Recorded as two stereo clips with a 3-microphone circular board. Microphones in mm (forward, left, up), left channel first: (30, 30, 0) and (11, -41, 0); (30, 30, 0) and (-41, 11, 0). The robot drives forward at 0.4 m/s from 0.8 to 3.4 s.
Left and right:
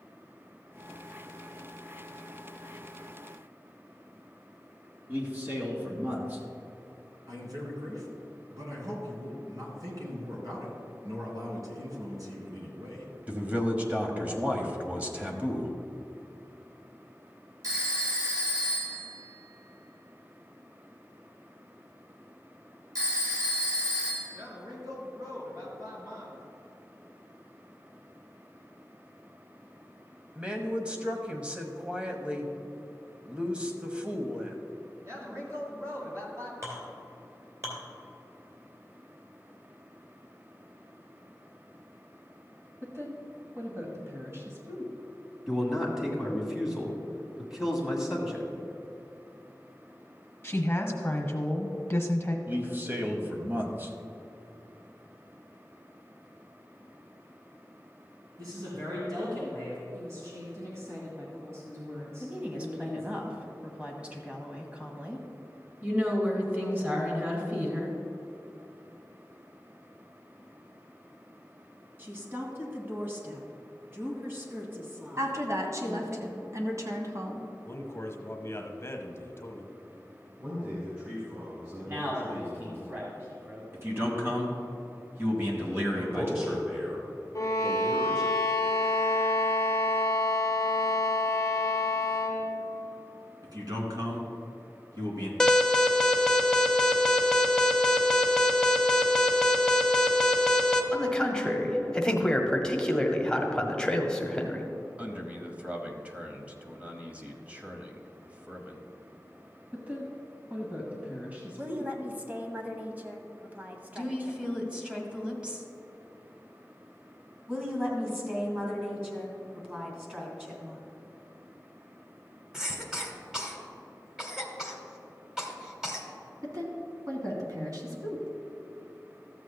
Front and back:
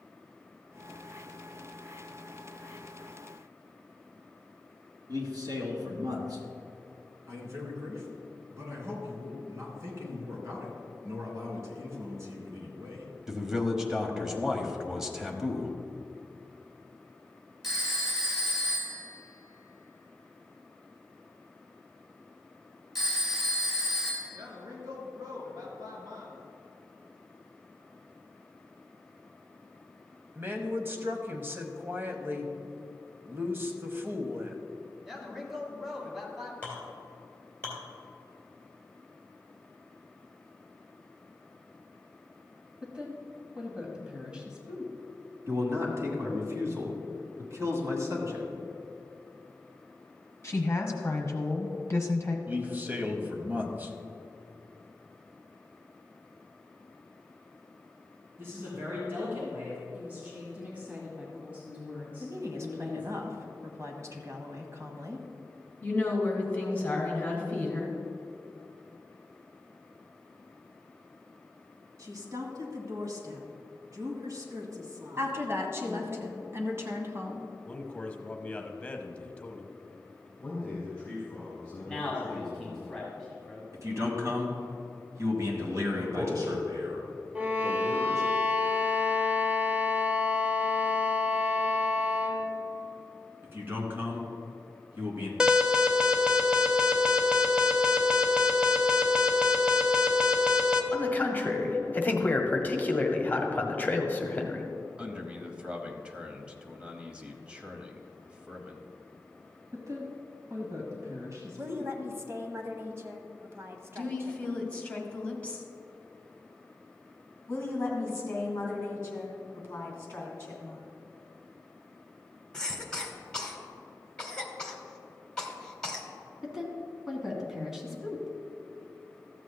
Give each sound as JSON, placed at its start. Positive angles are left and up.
{"t": 5.1, "sound": "a man speaking", "azimuth_deg": -165, "distance_m": 2.0}
{"t": 7.3, "sound": "a man speaking", "azimuth_deg": -125, "distance_m": 2.5}
{"t": 13.3, "sound": "a man speaking", "azimuth_deg": -95, "distance_m": 1.1}
{"t": 17.6, "sound": "a phone ringing", "azimuth_deg": -85, "distance_m": 2.0}
{"t": 24.3, "sound": "a man speaking", "azimuth_deg": -135, "distance_m": 3.5}
{"t": 30.4, "sound": "a woman speaking", "azimuth_deg": -160, "distance_m": 1.0}
{"t": 35.0, "sound": "a man speaking", "azimuth_deg": -80, "distance_m": 2.5}
{"t": 36.6, "sound": "a clink", "azimuth_deg": -55, "distance_m": 2.5}
{"t": 42.8, "sound": "a woman speaking", "azimuth_deg": -100, "distance_m": 1.3}
{"t": 45.5, "sound": "a man speaking", "azimuth_deg": 175, "distance_m": 1.9}
{"t": 50.4, "sound": "a woman speaking", "azimuth_deg": 25, "distance_m": 1.2}
{"t": 52.5, "sound": "a man speaking", "azimuth_deg": -130, "distance_m": 1.1}
{"t": 58.4, "sound": "a man speaking", "azimuth_deg": -115, "distance_m": 3.0}
{"t": 59.9, "sound": "a woman speaking", "azimuth_deg": -110, "distance_m": 1.8}
{"t": 62.2, "sound": "a woman speaking", "azimuth_deg": -170, "distance_m": 1.4}
{"t": 65.8, "sound": "a woman speaking", "azimuth_deg": -45, "distance_m": 2.0}
{"t": 72.0, "sound": "a woman speaking", "azimuth_deg": -160, "distance_m": 2.0}
{"t": 75.2, "sound": "a woman speaking", "azimuth_deg": -125, "distance_m": 1.5}
{"t": 77.7, "sound": "a man speaking", "azimuth_deg": 75, "distance_m": 1.2}
{"t": 80.4, "sound": "a man speaking", "azimuth_deg": -55, "distance_m": 3.0}
{"t": 81.8, "sound": "a man speaking", "azimuth_deg": -65, "distance_m": 1.6}
{"t": 83.7, "sound": "a man speaking", "azimuth_deg": -145, "distance_m": 2.0}
{"t": 86.0, "sound": "a man speaking", "azimuth_deg": -165, "distance_m": 2.5}
{"t": 87.3, "sound": "a violin", "azimuth_deg": 120, "distance_m": 1.1}
{"t": 93.4, "sound": "a man speaking", "azimuth_deg": -110, "distance_m": 2.0}
{"t": 95.4, "sound": "an alarm", "azimuth_deg": 135, "distance_m": 0.8}
{"t": 100.9, "sound": "a man speaking", "azimuth_deg": 10, "distance_m": 1.0}
{"t": 105.0, "sound": "a man speaking", "azimuth_deg": -120, "distance_m": 0.9}
{"t": 109.7, "sound": "a woman speaking", "azimuth_deg": -165, "distance_m": 1.7}
{"t": 111.6, "sound": "a woman speaking", "azimuth_deg": -155, "distance_m": 1.1}
{"t": 114.0, "sound": "a woman speaking", "azimuth_deg": -40, "distance_m": 1.5}
{"t": 117.5, "sound": "a woman speaking", "azimuth_deg": -45, "distance_m": 2.5}
{"t": 122.5, "sound": "a cough", "azimuth_deg": -40, "distance_m": 1.5}
{"t": 126.4, "sound": "a woman speaking", "azimuth_deg": -85, "distance_m": 1.8}